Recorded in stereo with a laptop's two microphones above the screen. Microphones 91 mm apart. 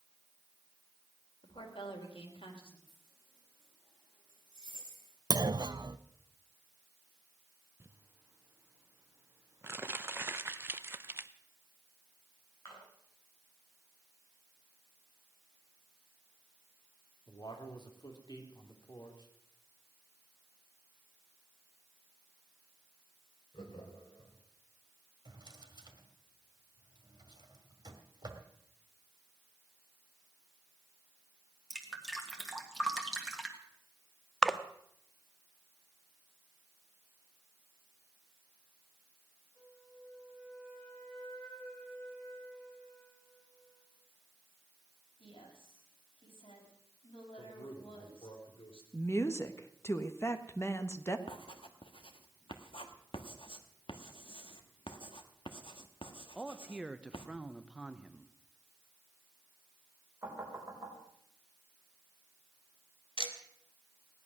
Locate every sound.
1.4 s a woman speaking: 85° left, 3 m
2.9 s keys jangling: 50° left (ahead or behind), 9 m
5.3 s a clunk: 50° right (ahead or behind), 0.6 m
7.8 s crumpling: 25° right (ahead or behind), 0.7 m
12.7 s a splash: 40° left (ahead or behind), 7 m
17.3 s a man speaking: 50° left (ahead or behind), 3 m
23.5 s laughter: 55° left (ahead or behind), 5.5 m
25.2 s a drawer: 50° right (ahead or behind), 1.6 m
31.7 s dripping: 5° left (ahead or behind), 1.6 m
34.4 s a splash: 5° left (ahead or behind), 0.8 m
39.5 s a flute: 10° left (ahead or behind), 8 m
45.2 s a woman speaking: 75° left (ahead or behind), 5.5 m
47.4 s a man speaking: 85° left, 3 m
48.9 s a woman speaking: 30° left (ahead or behind), 1.3 m
51.3 s writing: 70° left (ahead or behind), 1.2 m
56.4 s a man speaking: 10° right (ahead or behind), 0.8 m
60.2 s knocking: 25° right (ahead or behind), 4 m
63.2 s ticking: 70° left (ahead or behind), 1.5 m